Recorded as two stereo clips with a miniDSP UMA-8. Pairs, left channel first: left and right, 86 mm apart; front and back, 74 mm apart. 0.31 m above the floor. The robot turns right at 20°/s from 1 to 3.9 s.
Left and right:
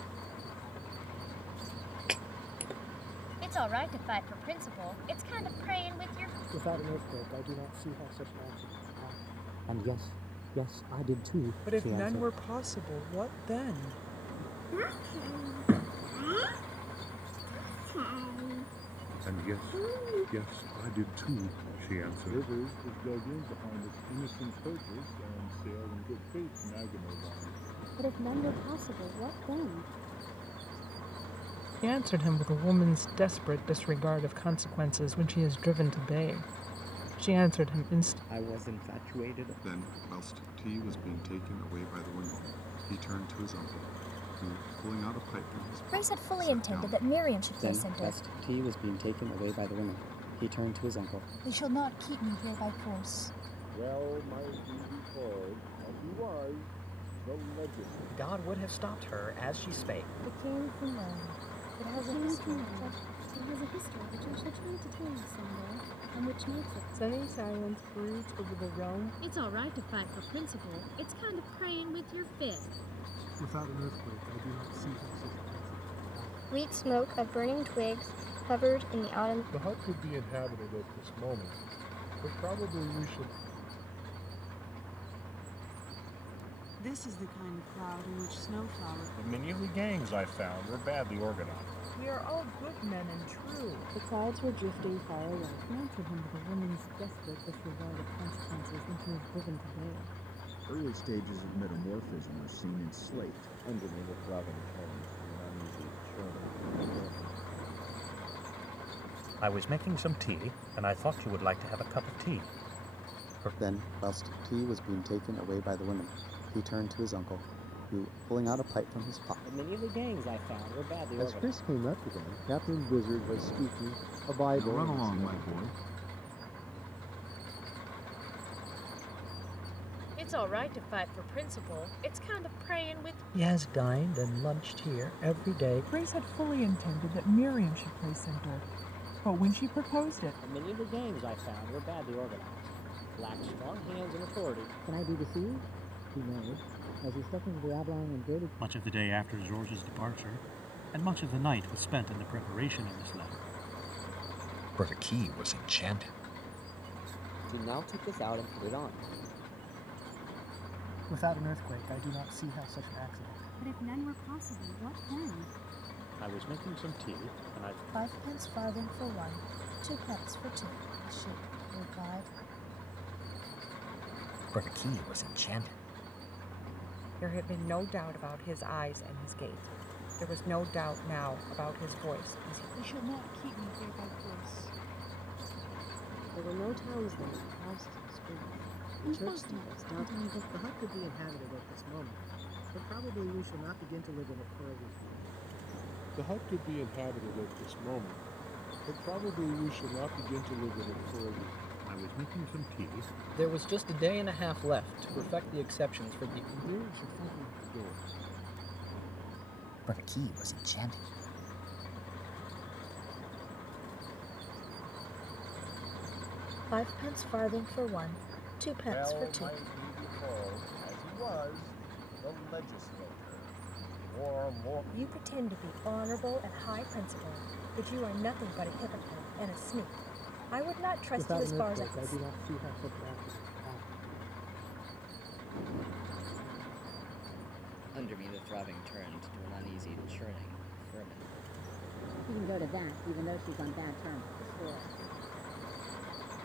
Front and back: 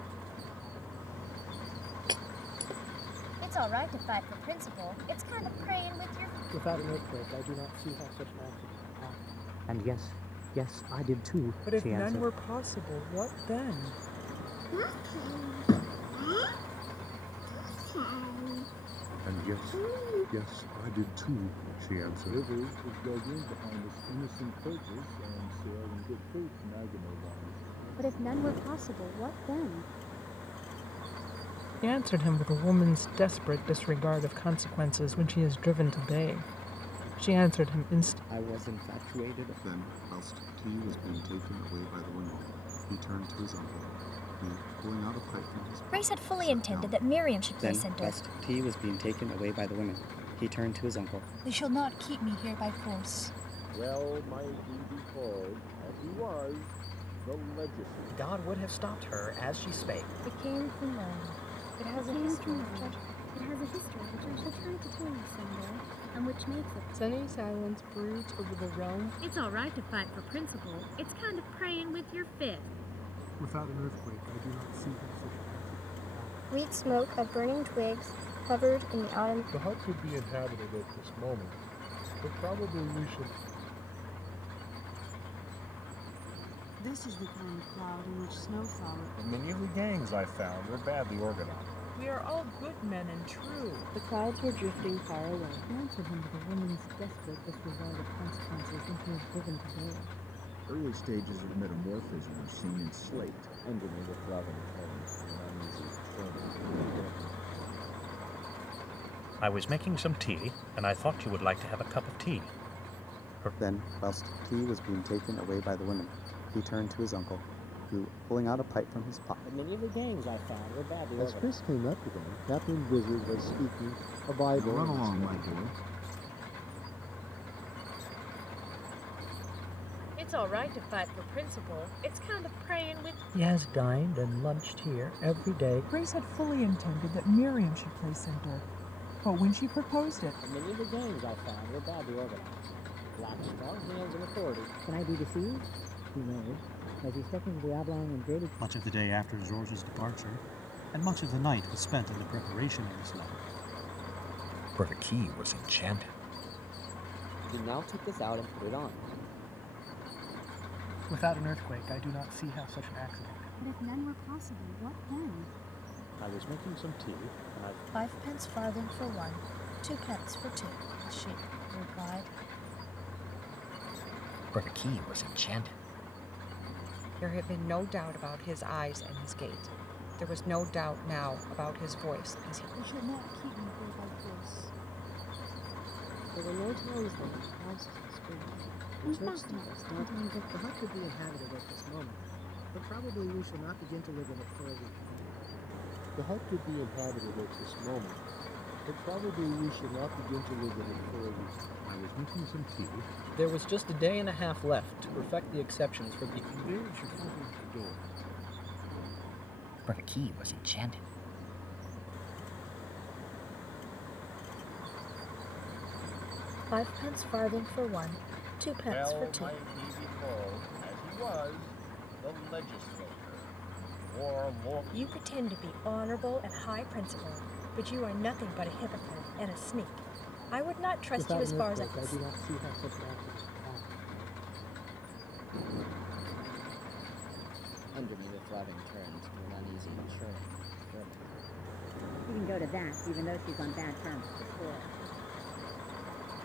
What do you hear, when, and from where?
2.1 s chopping: 170° right; by 2.8 s 155° right
3.4 s a woman speaking: 175° right; by 6.4 s 165° right
6.5 s a man speaking: 70° right
9.7 s a man speaking: 100° right
11.7 s a woman speaking: 5° right
14.7 s a child speaking: 25° right
19.2 s a man speaking: 155° right
22.3 s a man speaking: 165° left
28.0 s a woman speaking: 80° right
31.8 s a woman speaking: 35° right
38.3 s a man speaking: 150° right
39.6 s a man speaking: 175° left
45.9 s a woman speaking: 80° left
47.6 s a man speaking: 95° right
51.5 s a woman speaking: 90° left
53.7 s a man speaking: 90° right
58.1 s a man speaking: 40° left
60.2 s a woman speaking: 105° right
62.0 s a woman speaking: 110° right
66.9 s a woman speaking: 70° left
69.2 s a woman speaking: 115° right
73.4 s a man speaking: 130° right
76.5 s a woman speaking: 160° left
79.5 s a man speaking: 145° right
86.8 s a woman speaking: 5° right
89.2 s a man speaking: 175° right
92.0 s a woman speaking: 90° left
94.0 s a woman speaking: 115° right
95.7 s a woman speaking: 25° right
100.7 s a man speaking: 140° left
103.7 s a man speaking: 30° left
109.4 s a man speaking: 95° right
113.6 s a man speaking: 50° right
119.5 s a man speaking: 30° right
121.2 s a man speaking: 5° right
124.5 s a man speaking: 150° left
130.2 s a woman speaking: 160° left
133.3 s a man speaking: 170° left
135.9 s a woman speaking: 35° left
140.4 s a man speaking: 5° right
144.9 s a man speaking: 55° right
148.6 s a man speaking: 25° right
154.8 s a man speaking: 165° right
157.5 s a man speaking: 40° left
161.1 s a man speaking: 70° right
163.6 s a woman speaking: 155° right
166.2 s a man speaking: 5° left
167.9 s a woman speaking: 90° right
174.5 s a man speaking: 55° left
177.2 s a woman speaking: 85° left
182.8 s a woman speaking: 170° left
186.3 s a woman speaking: 5° left
189.1 s a woman speaking: 70° right
190.5 s a man speaking: 35° right
196.2 s a man speaking: straight behind
201.9 s a man speaking: 25° right
203.4 s a man speaking: 40° right
206.5 s a man speaking: 60° right
209.9 s a man speaking: 115° left
216.7 s a woman speaking: 145° left
218.9 s a man speaking: 65° left
224.9 s a woman speaking: 85° right
231.2 s a man speaking: 25° right
237.9 s a man speaking: 175° right
242.3 s a woman speaking: 55° right